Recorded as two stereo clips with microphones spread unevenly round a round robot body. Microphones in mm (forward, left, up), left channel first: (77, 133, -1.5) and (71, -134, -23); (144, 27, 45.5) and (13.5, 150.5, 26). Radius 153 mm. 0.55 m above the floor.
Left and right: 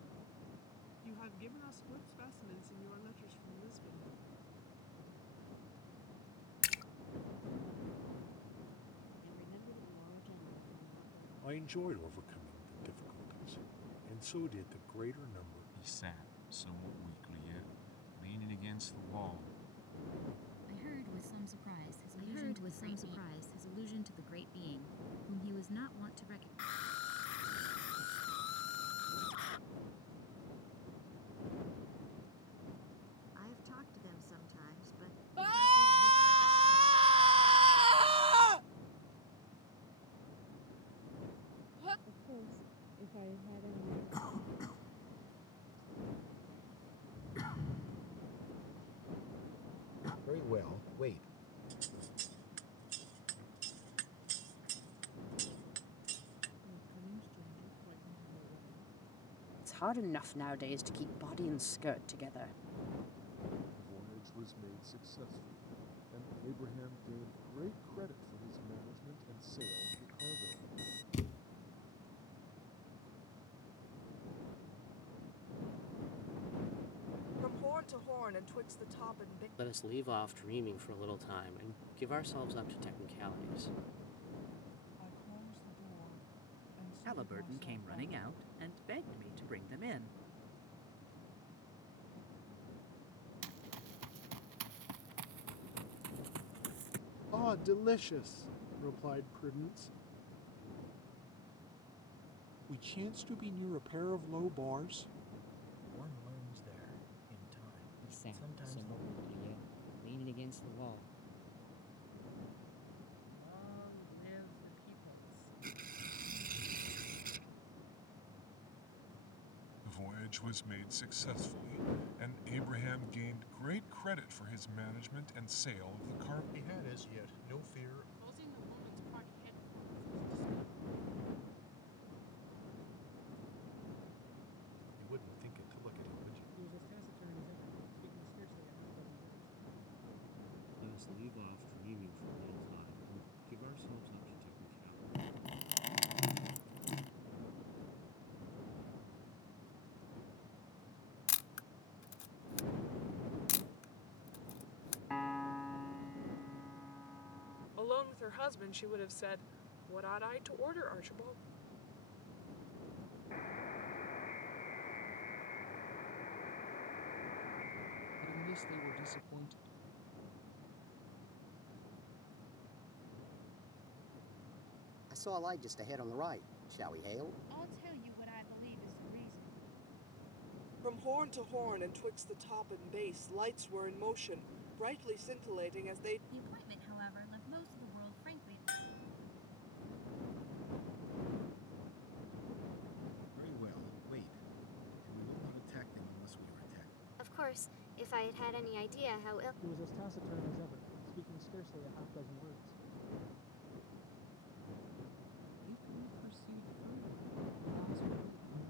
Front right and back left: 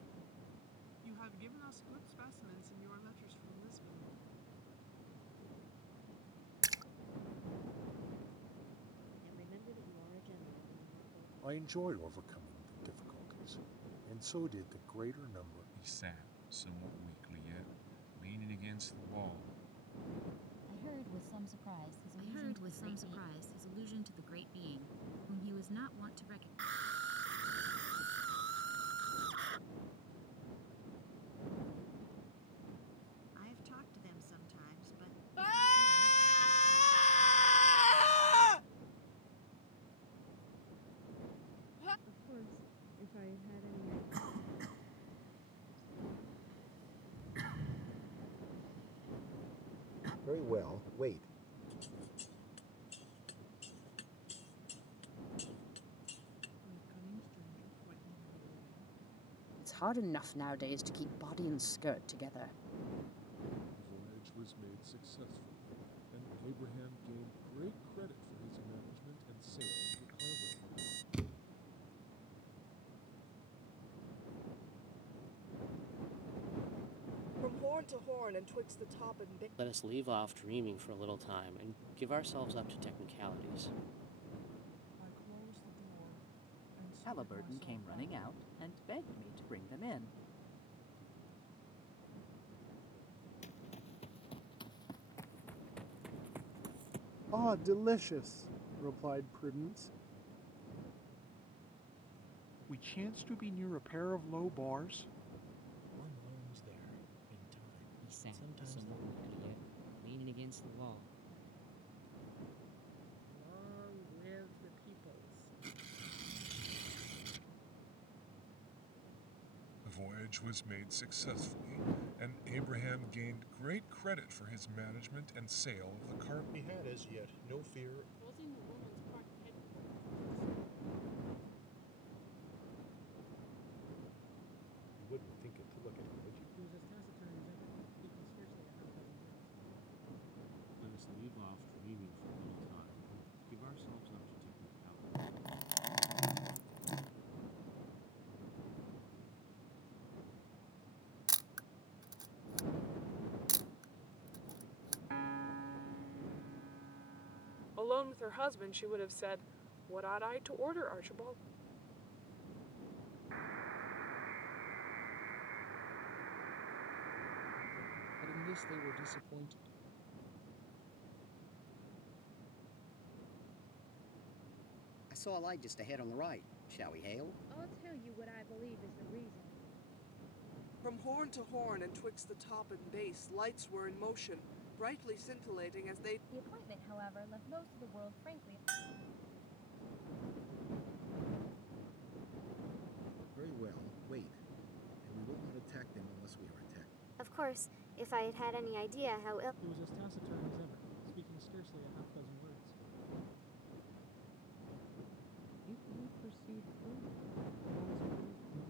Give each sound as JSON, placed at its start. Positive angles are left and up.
{"t": 1.0, "sound": "a woman speaking", "azimuth_deg": 155}
{"t": 6.6, "sound": "a splash", "azimuth_deg": 70}
{"t": 9.2, "sound": "a woman speaking", "azimuth_deg": 135}
{"t": 11.4, "sound": "a man speaking", "azimuth_deg": 125}
{"t": 15.8, "sound": "a man speaking", "azimuth_deg": 120}
{"t": 20.7, "sound": "a woman speaking", "azimuth_deg": -150}
{"t": 22.2, "sound": "a woman speaking", "azimuth_deg": 150}
{"t": 26.6, "sound": "a scream", "azimuth_deg": 130}
{"t": 33.4, "sound": "a woman speaking", "azimuth_deg": -170}
{"t": 35.4, "sound": "a shout", "azimuth_deg": -50}
{"t": 42.1, "sound": "a woman speaking", "azimuth_deg": -165}
{"t": 44.1, "sound": "a cough", "azimuth_deg": 165}
{"t": 50.3, "sound": "a man speaking", "azimuth_deg": 65}
{"t": 51.7, "sound": "scissors", "azimuth_deg": -115}
{"t": 56.6, "sound": "a woman speaking", "azimuth_deg": -160}
{"t": 59.6, "sound": "a woman speaking", "azimuth_deg": 10}
{"t": 63.8, "sound": "a man speaking", "azimuth_deg": -170}
{"t": 69.6, "sound": "an alarm clock", "azimuth_deg": 170}
{"t": 71.1, "sound": "a thud", "azimuth_deg": 45}
{"t": 77.4, "sound": "a woman speaking", "azimuth_deg": 95}
{"t": 79.6, "sound": "a man speaking", "azimuth_deg": 145}
{"t": 85.0, "sound": "a woman speaking", "azimuth_deg": 155}
{"t": 87.0, "sound": "a man speaking", "azimuth_deg": -110}
{"t": 93.4, "sound": "running footsteps", "azimuth_deg": -110}
{"t": 97.3, "sound": "a man speaking", "azimuth_deg": 70}
{"t": 102.7, "sound": "a man speaking", "azimuth_deg": -130}
{"t": 106.0, "sound": "a man speaking", "azimuth_deg": -175}
{"t": 108.0, "sound": "a man speaking", "azimuth_deg": 155}
{"t": 113.3, "sound": "a woman speaking", "azimuth_deg": 120}
{"t": 115.6, "sound": "tearing paper", "azimuth_deg": -155}
{"t": 119.8, "sound": "a man speaking", "azimuth_deg": 115}
{"t": 126.5, "sound": "a man speaking", "azimuth_deg": 95}
{"t": 128.2, "sound": "a woman speaking", "azimuth_deg": -105}
{"t": 135.0, "sound": "a man speaking", "azimuth_deg": -95}
{"t": 136.6, "sound": "a man speaking", "azimuth_deg": -160}
{"t": 140.8, "sound": "a man speaking", "azimuth_deg": -155}
{"t": 145.2, "sound": "dripping", "azimuth_deg": 25}
{"t": 151.3, "sound": "a camera shutter", "azimuth_deg": 70}
{"t": 155.1, "sound": "a piano", "azimuth_deg": 175}
{"t": 157.8, "sound": "a woman speaking", "azimuth_deg": 60}
{"t": 163.3, "sound": "a buzzer", "azimuth_deg": 160}
{"t": 168.2, "sound": "a man speaking", "azimuth_deg": 125}
{"t": 175.1, "sound": "a man speaking", "azimuth_deg": -25}
{"t": 177.5, "sound": "a woman speaking", "azimuth_deg": -130}
{"t": 180.8, "sound": "a woman speaking", "azimuth_deg": -40}
{"t": 186.3, "sound": "a woman speaking", "azimuth_deg": -140}
{"t": 188.7, "sound": "a bell", "azimuth_deg": 145}
{"t": 193.4, "sound": "a man speaking", "azimuth_deg": 115}
{"t": 197.2, "sound": "a woman speaking", "azimuth_deg": 65}
{"t": 199.6, "sound": "a man speaking", "azimuth_deg": 170}
{"t": 205.7, "sound": "a woman speaking", "azimuth_deg": -135}